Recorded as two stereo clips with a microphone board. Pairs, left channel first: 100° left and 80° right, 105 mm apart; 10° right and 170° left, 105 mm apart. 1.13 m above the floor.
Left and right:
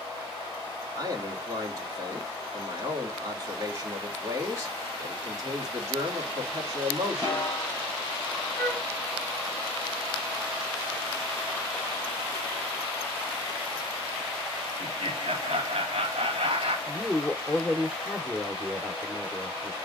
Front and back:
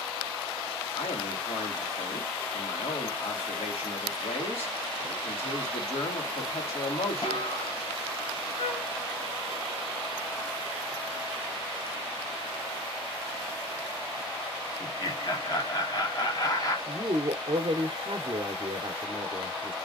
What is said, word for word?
I am inclined to think, from my own observation of its ways, that it contains the germ of perpetual motion. You already have your idea about the murder of his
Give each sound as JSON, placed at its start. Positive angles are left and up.
{"t": 0.9, "sound": "a man speaking", "azimuth_deg": -20, "distance_m": 2.5}
{"t": 7.2, "sound": "a snare drum", "azimuth_deg": 30, "distance_m": 5.0}
{"t": 8.6, "sound": "a flute", "azimuth_deg": 25, "distance_m": 7.5}
{"t": 14.8, "sound": "laughter", "azimuth_deg": -65, "distance_m": 1.5}
{"t": 16.9, "sound": "a woman speaking", "azimuth_deg": -170, "distance_m": 0.8}